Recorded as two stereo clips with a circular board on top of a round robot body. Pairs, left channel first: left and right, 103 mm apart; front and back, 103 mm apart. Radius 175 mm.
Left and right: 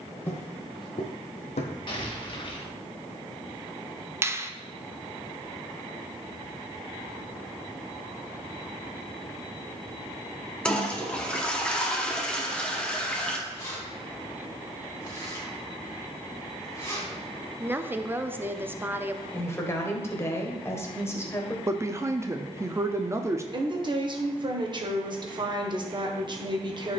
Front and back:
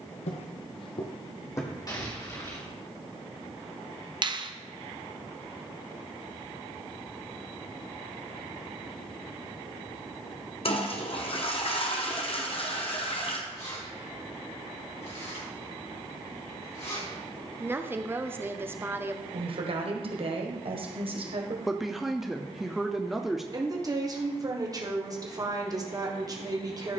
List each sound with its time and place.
0.3 s footsteps: 20° left, 0.9 m; by 1.8 s 70° left, 1.3 m
1.9 s an explosion: 55° left, 2.5 m
4.2 s a finger snap: 150° right, 0.8 m
10.7 s a toilet flushing: 10° left, 1.7 m
13.6 s keys jangling: 25° left, 3 m
17.6 s a woman speaking: 135° right, 0.9 m
19.3 s a woman speaking: 155° left, 1.8 m
21.7 s a woman speaking: 95° right, 0.9 m
23.5 s a woman speaking: 130° right, 1.7 m